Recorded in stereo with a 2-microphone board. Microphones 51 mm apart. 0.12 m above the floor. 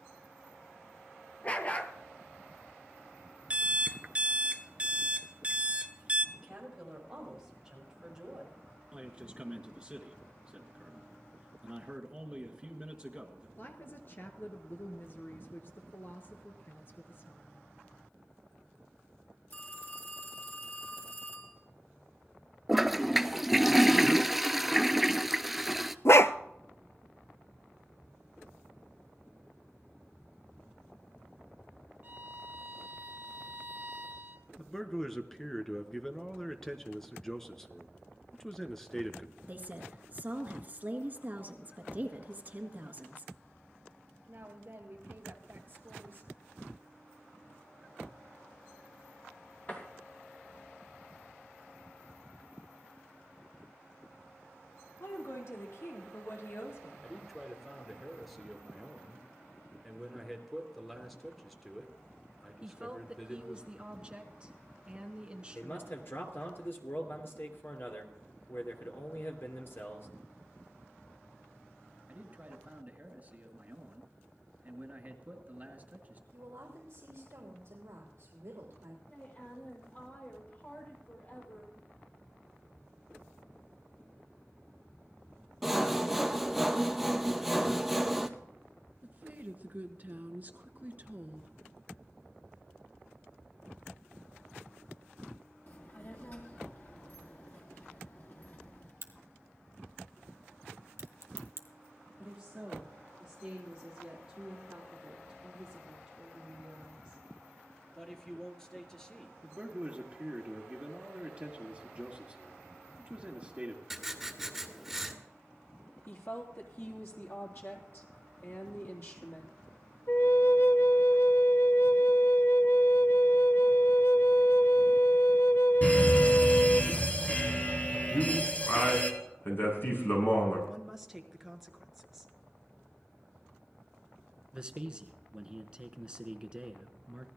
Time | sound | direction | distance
1.4 | a dog barking | 30° left (ahead or behind) | 1.1 m
3.5 | an alarm clock | 25° right (ahead or behind) | 0.8 m
6.3 | a woman speaking | 15° right (ahead or behind) | 5.5 m
8.9 | a man speaking | 15° right (ahead or behind) | 1.4 m
13.6 | a woman speaking | 45° left (ahead or behind) | 1.6 m
19.5 | a phone ringing | 45° left (ahead or behind) | 3 m
22.7 | a toilet flushing | 5° right (ahead or behind) | 0.5 m
26.1 | a dog barking | 65° left (ahead or behind) | 0.6 m
32.0 | a violin | 45° right (ahead or behind) | 1.0 m
34.6 | a man speaking | 5° left (ahead or behind) | 1.3 m
39.5 | a woman speaking | 35° right (ahead or behind) | 1.6 m
44.3 | a woman speaking | 45° right (ahead or behind) | 3 m
49.7 | a door slam | 30° left (ahead or behind) | 2.5 m
55.0 | a woman speaking | 65° left (ahead or behind) | 4 m
57.0 | a man speaking | centre (ahead or behind) | 2.5 m
62.6 | a woman speaking | 20° right (ahead or behind) | 1.1 m
65.5 | a man speaking | 50° left (ahead or behind) | 2.5 m
72.1 | a man speaking | 35° right (ahead or behind) | 2 m
76.3 | a woman speaking | 65° right (ahead or behind) | 3.5 m
79.1 | a woman speaking | 30° left (ahead or behind) | 5 m
85.6 | sawing | centre (ahead or behind) | 1.1 m
89.0 | a woman speaking | 40° right (ahead or behind) | 1.4 m
95.7 | a child speaking | 45° left (ahead or behind) | 3.5 m
99.0 | a crack | 65° right (ahead or behind) | 1.3 m
102.2 | a woman speaking | 20° right (ahead or behind) | 3.5 m
107.9 | a man speaking | 10° left (ahead or behind) | 2 m
109.4 | a man speaking | 20° right (ahead or behind) | 1.7 m
113.9 | writing | centre (ahead or behind) | 2 m
116.1 | a woman speaking | 45° left (ahead or behind) | 3.5 m
120.1 | a flute | 55° left (ahead or behind) | 0.6 m
125.8 | a fire alarm | 35° left (ahead or behind) | 2.5 m
128.1 | a man speaking | 45° left (ahead or behind) | 8.5 m
130.7 | a woman speaking | 10° right (ahead or behind) | 1.4 m
134.5 | a man speaking | 20° right (ahead or behind) | 1.2 m